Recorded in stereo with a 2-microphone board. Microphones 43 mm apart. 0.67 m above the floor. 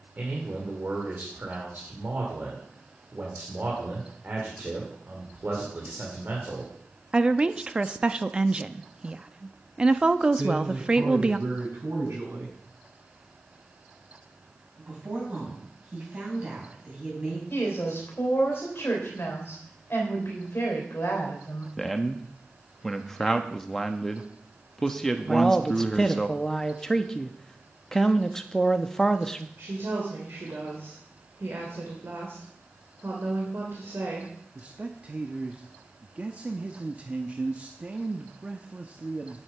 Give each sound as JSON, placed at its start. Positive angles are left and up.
{"t": 0.2, "sound": "a man speaking", "side_deg": -50, "distance_m": 2.5}
{"t": 7.1, "sound": "a woman speaking", "side_deg": -20, "distance_m": 0.5}
{"t": 10.4, "sound": "a man speaking", "side_deg": -75, "distance_m": 7.0}
{"t": 14.8, "sound": "a woman speaking", "side_deg": -35, "distance_m": 5.0}
{"t": 17.5, "sound": "a woman speaking", "side_deg": 65, "distance_m": 3.0}
{"t": 21.8, "sound": "a man speaking", "side_deg": 10, "distance_m": 0.9}
{"t": 25.3, "sound": "a man speaking", "side_deg": 10, "distance_m": 0.7}
{"t": 29.6, "sound": "a woman speaking", "side_deg": -70, "distance_m": 2.0}
{"t": 34.5, "sound": "a man speaking", "side_deg": -30, "distance_m": 0.7}